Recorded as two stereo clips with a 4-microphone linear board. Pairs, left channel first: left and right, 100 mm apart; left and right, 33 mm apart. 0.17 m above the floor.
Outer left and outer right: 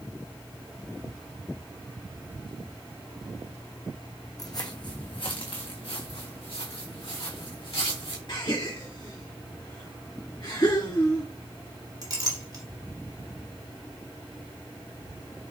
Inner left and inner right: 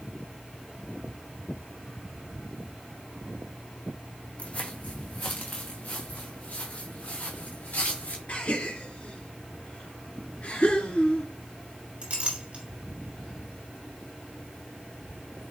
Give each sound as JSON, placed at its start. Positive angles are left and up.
{"t": 4.4, "sound": "footsteps", "side_deg": 40, "distance_m": 0.6}
{"t": 8.3, "sound": "a gasp", "side_deg": 50, "distance_m": 2.0}
{"t": 12.0, "sound": "a clink", "side_deg": -40, "distance_m": 1.5}